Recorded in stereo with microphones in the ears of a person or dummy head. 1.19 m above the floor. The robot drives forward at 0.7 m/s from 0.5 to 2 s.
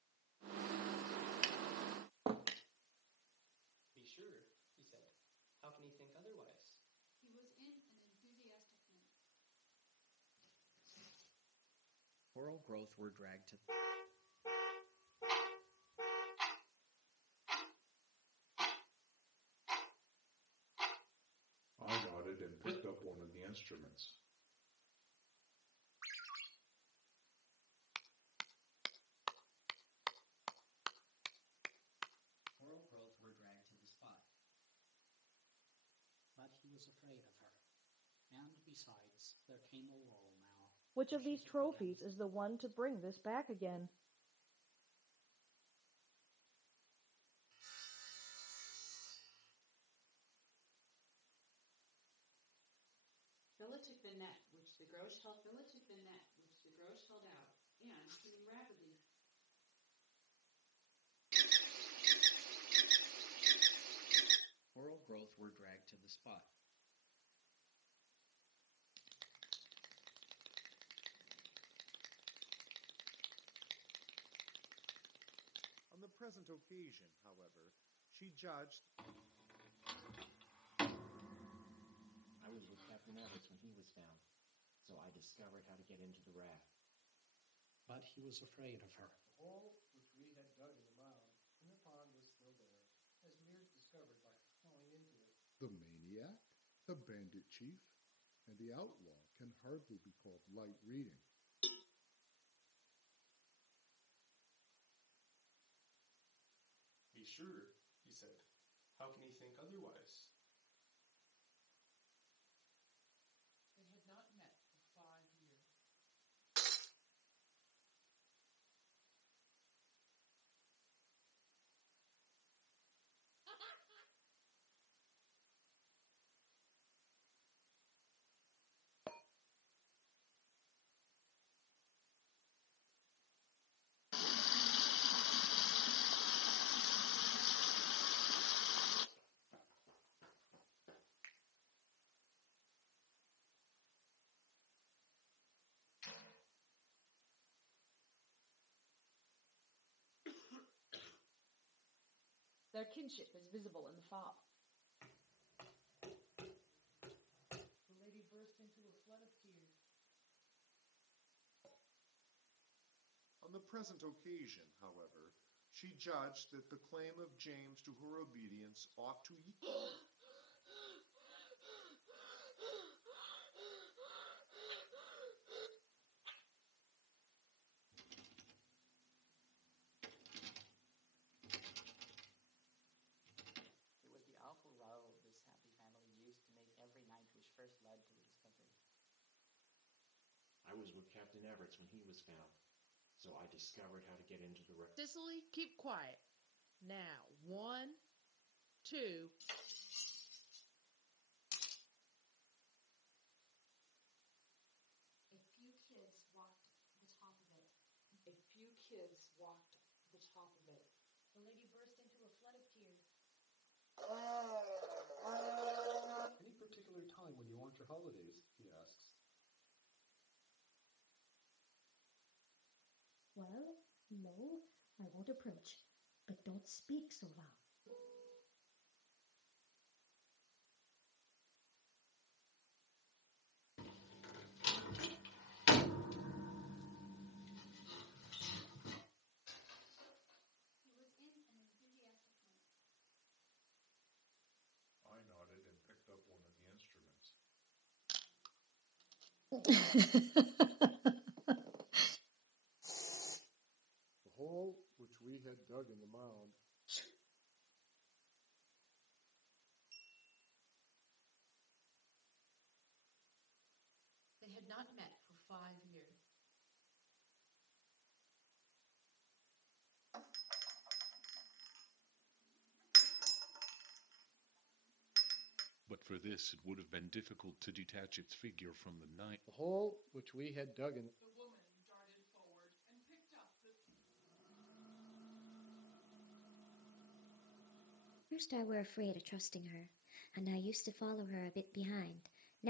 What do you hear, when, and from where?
1.4 s tapping: 45° right (ahead or behind), 0.9 m; by 2.6 s 30° right (ahead or behind), 1.2 m
4.0 s a man speaking: 35° right (ahead or behind), 4 m
7.2 s a woman speaking: 75° left (ahead or behind), 4 m
10.4 s tearing paper: 40° left (ahead or behind), 8.5 m
12.3 s a man speaking: 50° right (ahead or behind), 1.2 m
13.7 s an alarm: 15° left (ahead or behind), 3.5 m
15.3 s ticking: centre (ahead or behind), 5 m
21.8 s a man speaking: 20° right (ahead or behind), 3.5 m
26.0 s a ringtone: 15° right (ahead or behind), 1.7 m
27.9 s a clap: 5° right (ahead or behind), 0.5 m
32.6 s a man speaking: 60° left (ahead or behind), 7.5 m
36.4 s a man speaking: 90° right, 2.5 m
41.0 s a woman speaking: 10° right (ahead or behind), 0.5 m
47.5 s sawing: 50° right (ahead or behind), 1.3 m
53.6 s a woman speaking: 15° left (ahead or behind), 4.5 m
55.4 s a woman speaking: 65° left (ahead or behind), 5 m
58.1 s writing: 55° left (ahead or behind), 5.5 m
61.3 s an alarm: 55° right (ahead or behind), 2.5 m
64.8 s a man speaking: 50° left (ahead or behind), 1.3 m
69.0 s a finger snap: 30° right (ahead or behind), 1.3 m
75.9 s a man speaking: 20° right (ahead or behind), 0.8 m
79.0 s a door slam: centre (ahead or behind), 1.5 m
82.4 s a man speaking: 40° right (ahead or behind), 2 m
87.9 s a man speaking: 50° right (ahead or behind), 2.5 m
89.3 s a man speaking: 15° left (ahead or behind), 7 m
95.6 s a man speaking: 40° left (ahead or behind), 0.7 m
101.6 s a cowbell: 5° left (ahead or behind), 0.5 m
107.1 s a man speaking: 20° left (ahead or behind), 7.5 m
113.8 s a woman speaking: 20° left (ahead or behind), 6.5 m
116.6 s breaking glass: 55° right (ahead or behind), 1.3 m
123.5 s laughter: 30° right (ahead or behind), 4 m
129.1 s a clink: 5° left (ahead or behind), 0.7 m
134.1 s a running tap: 60° left (ahead or behind), 0.7 m
139.2 s running footsteps: 50° left (ahead or behind), 6.5 m; by 141.1 s 40° left (ahead or behind), 8 m
141.2 s a finger snap: 25° right (ahead or behind), 1.7 m
146.0 s a clap: 40° left (ahead or behind), 9 m
150.2 s a cough: 55° left (ahead or behind), 3.5 m
152.7 s a woman speaking: 5° right (ahead or behind), 1.8 m
155.0 s knocking: 10° left (ahead or behind), 5 m
157.9 s a woman speaking: 20° left (ahead or behind), 7 m
161.6 s a clink: centre (ahead or behind), 5 m
163.4 s a man speaking: 65° right (ahead or behind), 1.5 m
169.6 s breathing: 30° right (ahead or behind), 1.1 m
174.7 s a whoosh: 35° right (ahead or behind), 2.5 m
177.9 s a rattle: 70° right (ahead or behind), 2.5 m
184.0 s a man speaking: 5° right (ahead or behind), 3 m
190.6 s a man speaking: 40° right (ahead or behind), 3.5 m
195.0 s a woman speaking: 25° right (ahead or behind), 0.8 m
199.4 s cutlery clinking: 35° left (ahead or behind), 4 m
201.5 s a camera shutter: 75° left (ahead or behind), 3.5 m
205.3 s a woman speaking: 70° left (ahead or behind), 5 m
208.3 s a woman speaking: 30° left (ahead or behind), 4.5 m
211.3 s a woman speaking: 25° left (ahead or behind), 5.5 m
214.0 s a blender: 20° right (ahead or behind), 1.7 m
216.4 s a man speaking: 20° left (ahead or behind), 3 m
223.4 s a woman speaking: 55° left (ahead or behind), 1.2 m
227.9 s a piano: 85° right, 1.2 m
233.8 s a door slam: 60° left (ahead or behind), 3.5 m
239.5 s a squeak: 65° left (ahead or behind), 5 m
240.8 s a woman speaking: 20° left (ahead or behind), 9 m
245.0 s a man speaking: 5° left (ahead or behind), 6 m
248.1 s a camera shutter: 30° right (ahead or behind), 0.7 m
249.5 s a giggle: 20° right (ahead or behind), 0.5 m
252.8 s a hiss: 15° left (ahead or behind), 1.2 m
254.2 s a man speaking: 25° right (ahead or behind), 1.7 m
256.9 s a sneeze: 25° left (ahead or behind), 5 m
259.9 s a clink: 15° right (ahead or behind), 5 m
264.4 s a woman speaking: 85° right, 3.5 m
270.1 s a doorbell: 20° right (ahead or behind), 0.6 m
275.9 s a man speaking: 45° right (ahead or behind), 0.6 m
279.5 s a man speaking: centre (ahead or behind), 1.0 m
281.2 s a woman speaking: 50° left (ahead or behind), 9.5 m
283.8 s a microwave: 5° left (ahead or behind), 5.5 m
288.3 s a woman speaking: 35° left (ahead or behind), 0.6 m